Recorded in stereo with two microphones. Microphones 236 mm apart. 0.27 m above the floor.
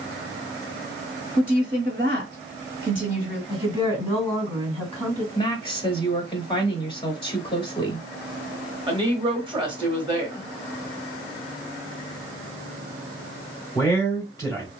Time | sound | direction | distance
1.4 | a woman speaking | 35° right (ahead or behind) | 1.1 m
3.5 | a woman speaking | 20° left (ahead or behind) | 2.5 m
5.3 | a woman speaking | 20° left (ahead or behind) | 1.3 m
8.9 | a woman speaking | 20° right (ahead or behind) | 1.3 m
13.8 | a man speaking | 10° left (ahead or behind) | 1.5 m